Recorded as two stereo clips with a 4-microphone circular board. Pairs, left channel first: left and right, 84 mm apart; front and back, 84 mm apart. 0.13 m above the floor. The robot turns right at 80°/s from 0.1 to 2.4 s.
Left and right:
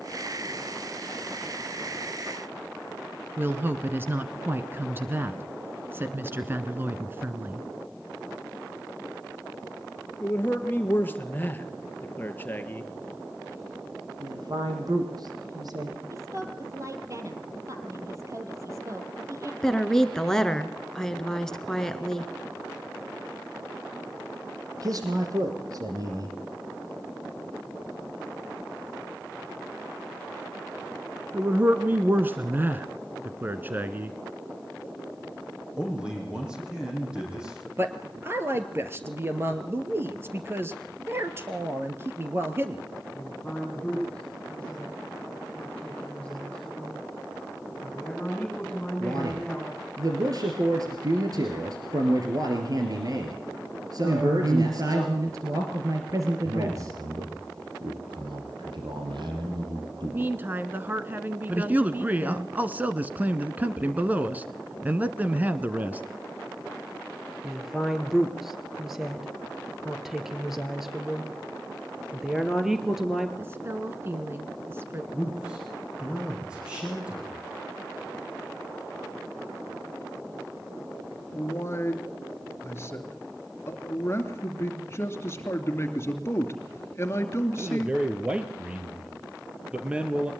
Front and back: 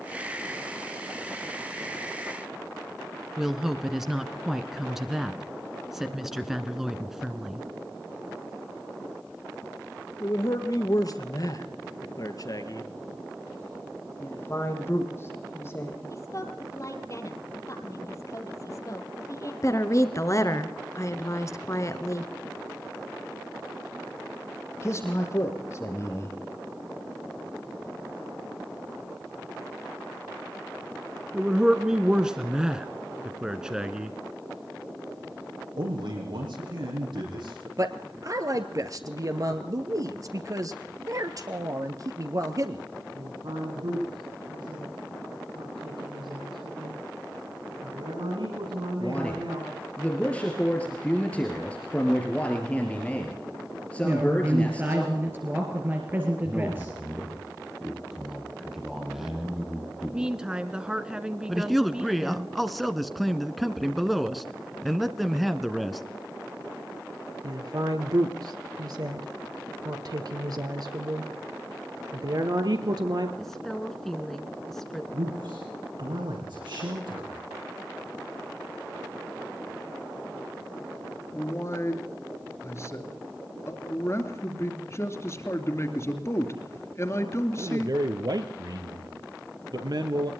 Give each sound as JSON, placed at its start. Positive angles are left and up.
{"t": 3.4, "sound": "a woman speaking", "azimuth_deg": -100, "distance_m": 1.3}
{"t": 10.2, "sound": "a man speaking", "azimuth_deg": 25, "distance_m": 2.0}
{"t": 14.2, "sound": "a woman speaking", "azimuth_deg": -60, "distance_m": 5.0}
{"t": 16.1, "sound": "a woman speaking", "azimuth_deg": -45, "distance_m": 3.0}
{"t": 19.6, "sound": "a woman speaking", "azimuth_deg": 10, "distance_m": 1.9}
{"t": 24.8, "sound": "a man speaking", "azimuth_deg": -50, "distance_m": 4.5}
{"t": 31.3, "sound": "a man speaking", "azimuth_deg": -110, "distance_m": 1.1}
{"t": 35.8, "sound": "a man speaking", "azimuth_deg": -170, "distance_m": 6.5}
{"t": 37.8, "sound": "a man speaking", "azimuth_deg": -145, "distance_m": 2.0}
{"t": 43.1, "sound": "a woman speaking", "azimuth_deg": 165, "distance_m": 9.0}
{"t": 49.0, "sound": "a man speaking", "azimuth_deg": -70, "distance_m": 3.0}
{"t": 54.0, "sound": "a woman speaking", "azimuth_deg": -120, "distance_m": 2.5}
{"t": 56.4, "sound": "a man speaking", "azimuth_deg": -95, "distance_m": 5.5}
{"t": 60.1, "sound": "a woman speaking", "azimuth_deg": -115, "distance_m": 1.2}
{"t": 61.5, "sound": "a man speaking", "azimuth_deg": -90, "distance_m": 1.0}
{"t": 67.4, "sound": "a woman speaking", "azimuth_deg": -175, "distance_m": 2.5}
{"t": 73.4, "sound": "a woman speaking", "azimuth_deg": -80, "distance_m": 1.5}
{"t": 75.1, "sound": "a man speaking", "azimuth_deg": -170, "distance_m": 8.5}
{"t": 81.3, "sound": "a man speaking", "azimuth_deg": 40, "distance_m": 2.5}
{"t": 87.6, "sound": "a man speaking", "azimuth_deg": -165, "distance_m": 2.5}